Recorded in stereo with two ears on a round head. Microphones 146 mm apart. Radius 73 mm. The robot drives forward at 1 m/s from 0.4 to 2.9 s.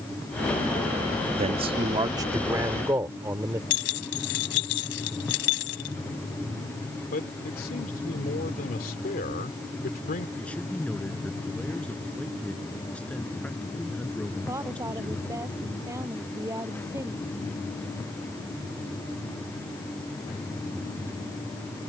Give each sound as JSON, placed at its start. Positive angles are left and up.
{"t": 1.4, "sound": "a man speaking", "side_deg": -35}
{"t": 3.7, "sound": "keys jangling", "side_deg": 85}
{"t": 7.1, "sound": "a man speaking", "side_deg": 55}
{"t": 10.4, "sound": "a man speaking", "side_deg": 10}
{"t": 14.5, "sound": "a woman speaking", "side_deg": -15}